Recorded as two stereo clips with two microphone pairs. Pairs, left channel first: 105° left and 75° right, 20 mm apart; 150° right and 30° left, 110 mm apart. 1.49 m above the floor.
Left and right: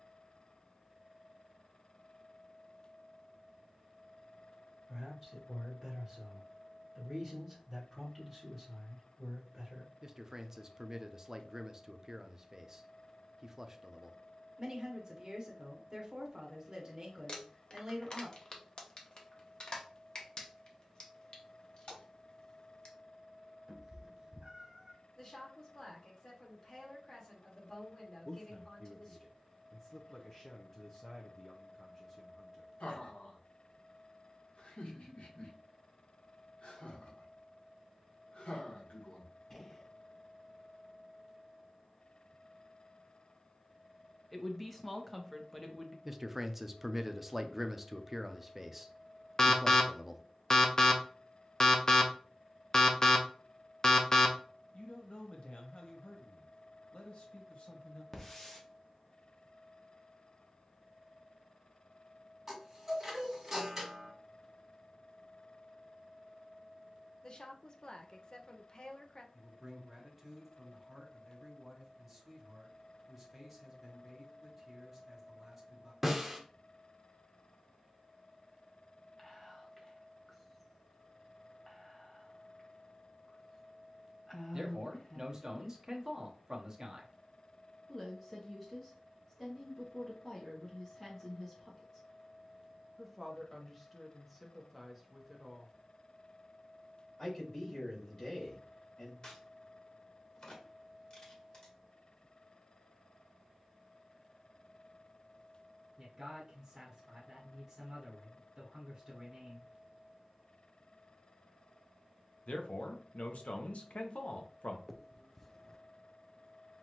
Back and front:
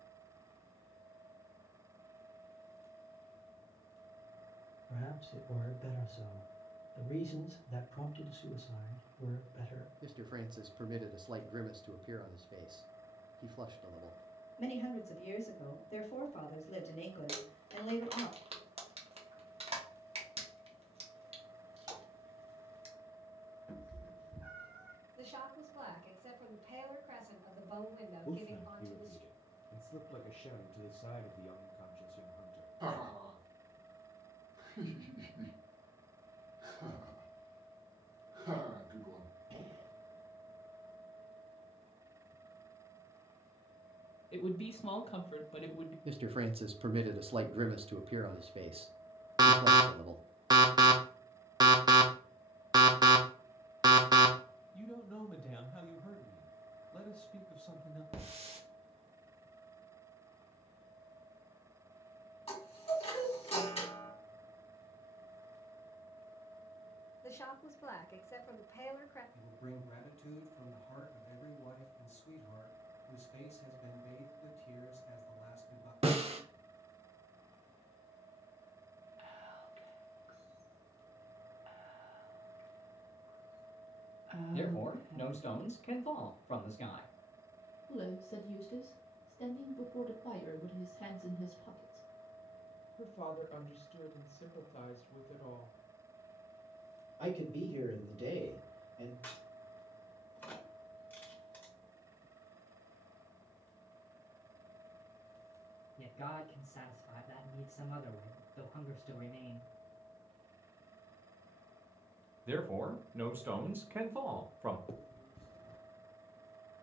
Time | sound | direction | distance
4.9 | a man speaking | 175° right | 1.4 m
10.0 | a man speaking | 10° right | 0.5 m
14.6 | a woman speaking | 140° right | 1.3 m
17.3 | crumpling | 55° left | 1.0 m
21.9 | a splash | 75° left | 2.5 m
23.7 | a cat meowing | 20° right | 1.2 m
25.2 | a woman speaking | 45° left | 2.5 m
28.2 | a man speaking | 175° left | 0.6 m
32.8 | laughter | 85° left | 1.5 m
39.5 | a gunshot | 50° left | 3.5 m
44.3 | a woman speaking | straight behind | 0.9 m
46.0 | a man speaking | 5° left | 0.6 m
49.4 | an alarm | 55° left | 0.7 m
54.7 | a man speaking | 130° left | 1.4 m
58.1 | a hiss | 35° left | 1.0 m
62.5 | a chime | 160° right | 1.8 m
67.2 | a woman speaking | 145° left | 0.7 m
69.3 | a man speaking | 170° right | 1.2 m
76.0 | a snare drum | 5° left | 0.8 m
79.2 | whispering | 20° left | 1.7 m
84.5 | a man speaking | 145° right | 1.1 m
87.9 | a woman speaking | 175° right | 1.0 m
93.0 | a woman speaking | 175° right | 1.1 m
97.2 | a man speaking | 40° left | 3 m
99.2 | a crack | 140° left | 1.6 m
106.0 | a man speaking | 140° right | 1.3 m
112.5 | a man speaking | 105° left | 0.9 m
114.9 | a finger snap | 175° left | 0.5 m